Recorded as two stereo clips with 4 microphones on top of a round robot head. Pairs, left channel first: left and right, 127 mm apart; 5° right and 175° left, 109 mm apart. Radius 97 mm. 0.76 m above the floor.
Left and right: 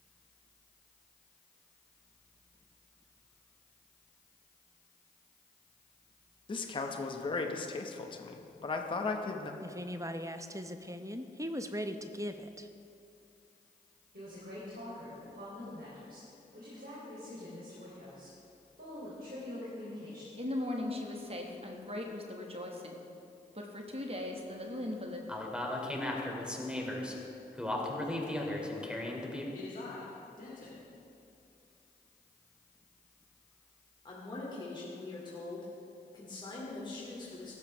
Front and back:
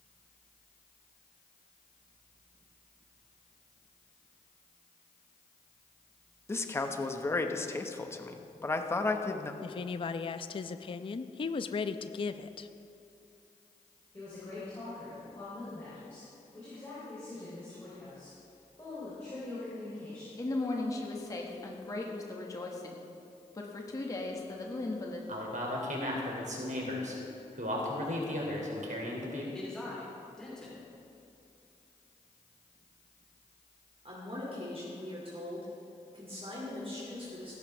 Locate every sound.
6.5 s a man speaking: 55° left, 1.2 m
9.6 s a woman speaking: 30° right, 0.5 m
14.1 s a woman speaking: 75° right, 3 m
20.4 s a woman speaking: 60° right, 1.5 m
25.3 s a man speaking: 170° right, 2.5 m
29.5 s a man speaking: 80° left, 3 m
34.0 s a woman speaking: 145° left, 2.5 m